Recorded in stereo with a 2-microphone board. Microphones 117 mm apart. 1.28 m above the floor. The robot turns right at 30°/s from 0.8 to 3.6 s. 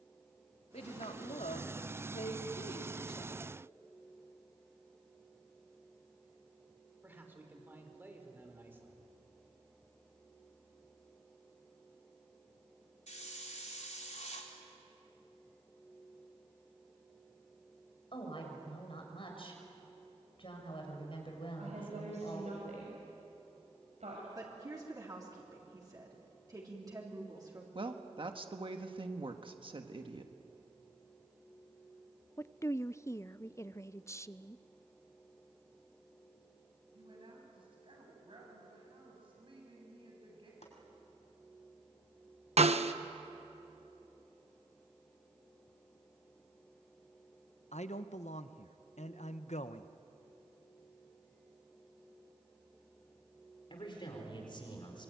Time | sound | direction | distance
0.7 | a woman speaking | 70° left | 3 m
7.0 | a man speaking | 20° right (ahead or behind) | 3.5 m
13.1 | a hiss | 80° left | 3.5 m
18.1 | a woman speaking | 50° left (ahead or behind) | 6 m
21.6 | a woman speaking | 85° right | 5.5 m
24.4 | a woman speaking | 35° right (ahead or behind) | 3 m
27.8 | a woman speaking | 50° right (ahead or behind) | 1.4 m
32.4 | a woman speaking | 25° left (ahead or behind) | 0.5 m
36.9 | a woman speaking | 50° right (ahead or behind) | 7.5 m
40.6 | chopping | 70° left (ahead or behind) | 6 m
42.6 | a snare drum | 65° right (ahead or behind) | 1.0 m
47.7 | a man speaking | 80° left | 0.8 m
53.7 | a man speaking | 45° left (ahead or behind) | 4.5 m